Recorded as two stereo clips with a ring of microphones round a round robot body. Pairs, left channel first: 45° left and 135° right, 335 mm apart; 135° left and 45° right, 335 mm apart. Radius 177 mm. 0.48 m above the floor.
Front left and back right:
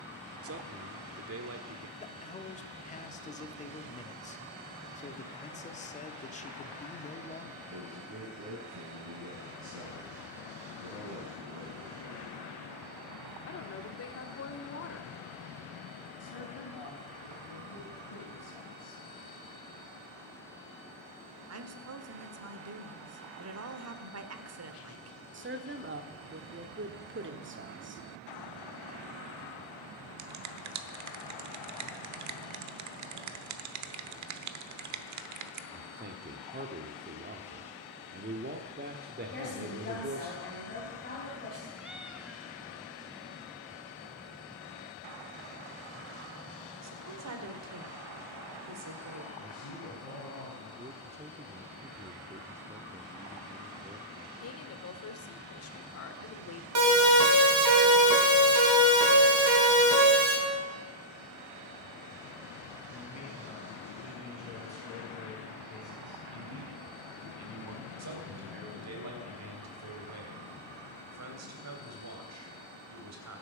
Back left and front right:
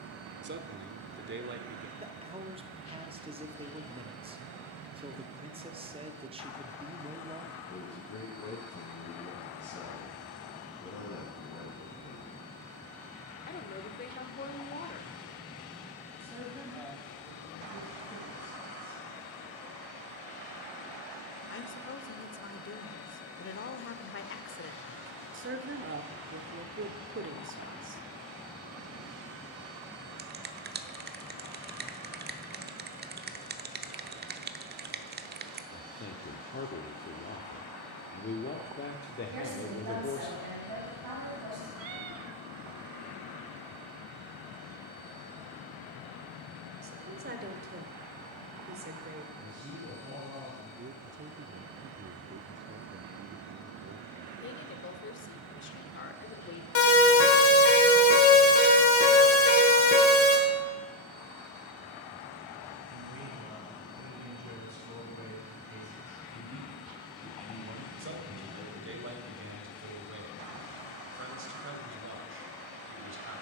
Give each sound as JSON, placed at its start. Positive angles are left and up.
{"t": 0.4, "sound": "a man speaking", "azimuth_deg": -95, "distance_m": 1.4}
{"t": 2.0, "sound": "a man speaking", "azimuth_deg": 5, "distance_m": 1.3}
{"t": 7.7, "sound": "a man speaking", "azimuth_deg": 180, "distance_m": 6.0}
{"t": 13.5, "sound": "a woman speaking", "azimuth_deg": 80, "distance_m": 1.6}
{"t": 16.2, "sound": "a woman speaking", "azimuth_deg": 40, "distance_m": 4.5}
{"t": 21.5, "sound": "a woman speaking", "azimuth_deg": -175, "distance_m": 1.4}
{"t": 25.3, "sound": "a woman speaking", "azimuth_deg": -90, "distance_m": 1.3}
{"t": 30.2, "sound": "a finger snap", "azimuth_deg": -105, "distance_m": 1.0}
{"t": 35.7, "sound": "a man speaking", "azimuth_deg": 180, "distance_m": 1.3}
{"t": 39.3, "sound": "a woman speaking", "azimuth_deg": -15, "distance_m": 4.0}
{"t": 41.8, "sound": "a cat meowing", "azimuth_deg": -45, "distance_m": 1.0}
{"t": 46.8, "sound": "a woman speaking", "azimuth_deg": -105, "distance_m": 2.0}
{"t": 49.4, "sound": "a man speaking", "azimuth_deg": 25, "distance_m": 8.0}
{"t": 50.8, "sound": "a man speaking", "azimuth_deg": -75, "distance_m": 0.8}
{"t": 54.4, "sound": "a woman speaking", "azimuth_deg": 85, "distance_m": 1.7}
{"t": 56.8, "sound": "a siren", "azimuth_deg": -175, "distance_m": 3.5}
{"t": 62.9, "sound": "a man speaking", "azimuth_deg": -25, "distance_m": 6.5}
{"t": 66.3, "sound": "a man speaking", "azimuth_deg": -115, "distance_m": 4.5}
{"t": 68.0, "sound": "a man speaking", "azimuth_deg": -95, "distance_m": 3.0}